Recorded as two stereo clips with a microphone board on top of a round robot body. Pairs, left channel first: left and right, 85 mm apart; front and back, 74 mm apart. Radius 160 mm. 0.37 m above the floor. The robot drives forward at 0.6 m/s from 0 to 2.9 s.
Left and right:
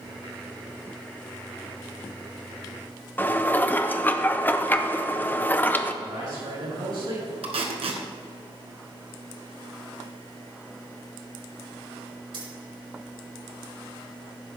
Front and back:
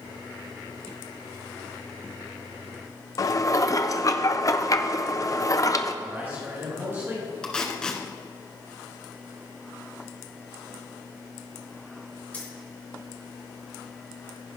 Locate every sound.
3.2 s dishes clattering: 25° left, 0.8 m
6.0 s a man speaking: 130° right, 4 m
7.4 s tape being pulled: 80° right, 1.5 m
12.3 s keys jangling: 70° right, 4 m